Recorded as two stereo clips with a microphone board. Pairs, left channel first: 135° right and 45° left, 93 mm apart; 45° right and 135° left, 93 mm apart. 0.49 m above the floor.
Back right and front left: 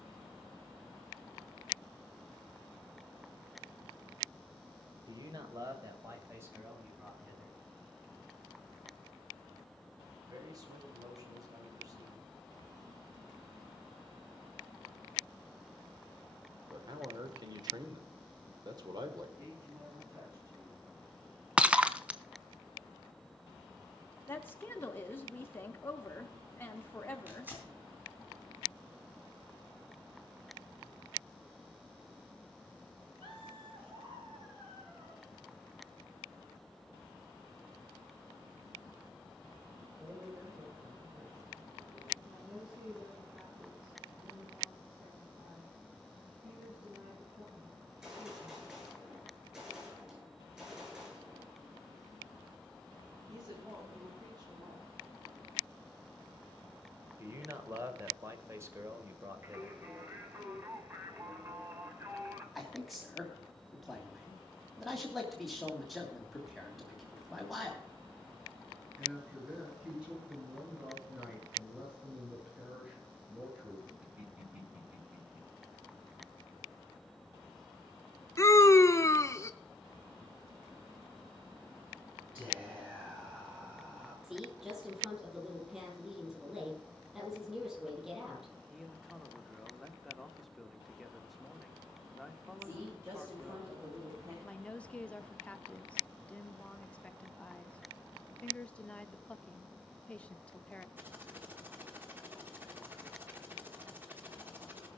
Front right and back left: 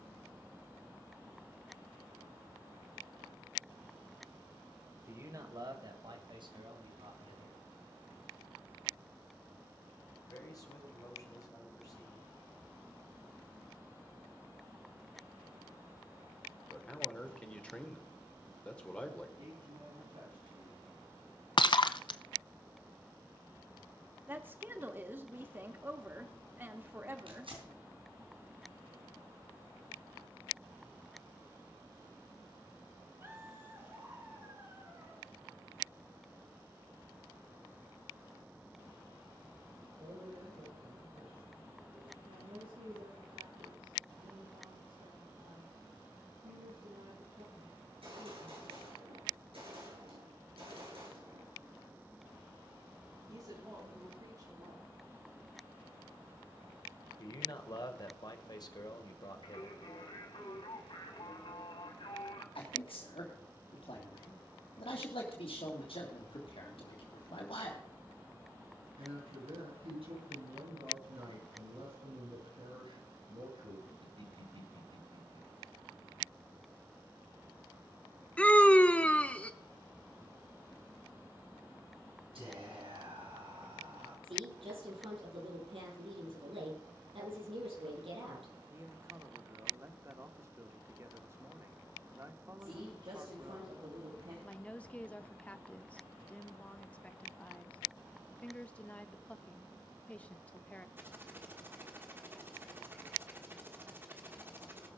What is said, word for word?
Do you not love that white-faced girl? He pocketed it. Very smooth, motionless under her seat. But how on earth can you train them? That's what I'd like. That scandal is, we think, over and forever. Do you not love that white-faced girl you brought hither? I think, sir, replied Elaine, that I should like to be shown the gentleman prepared to begin with my while. And after that, he took them one dark night and left them in the parish mortuary. See, just in front of the little path leading to the lake, that was his nearest way to get out. He and the Conover girl left that office building together this morning, and I followed See, them to just in front of the little path. My nosegays are for captives, dim, long, expectant eyes. Fingers denied the plucking, patient till parrot.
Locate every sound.
5.1 s a man speaking: 75° left, 2 m; by 7.6 s 120° left, 4.5 m
10.2 s a man speaking: straight ahead, 3 m
16.7 s a man speaking: 25° left, 1.9 m
19.4 s a man speaking: 105° left, 4 m
21.6 s breaking glass: 30° right, 0.6 m
24.3 s a woman speaking: straight behind, 0.8 m
27.3 s tearing paper: 115° left, 4 m
33.2 s laughter: 70° left, 7 m
40.0 s a man speaking: 115° left, 7 m
42.2 s a woman speaking: 120° left, 10 m
47.9 s a gunshot: 125° left, 8.5 m
53.3 s a woman speaking: 85° left, 8.5 m
57.2 s a man speaking: 10° right, 1.7 m
59.4 s singing: 20° right, 1.5 m
62.5 s a man speaking: 45° right, 3 m
69.0 s a man speaking: 120° left, 8.5 m
74.0 s laughter: 125° left, 2.5 m
78.4 s a scream: 110° right, 0.9 m
82.3 s whispering: 120° left, 7.5 m
84.2 s a woman speaking: 125° left, 8.5 m
88.7 s a man speaking: 135° left, 0.9 m
92.6 s a woman speaking: 105° left, 3.5 m
94.4 s a woman speaking: 85° right, 0.7 m
101.0 s typing on a keyboard: 90° left, 1.4 m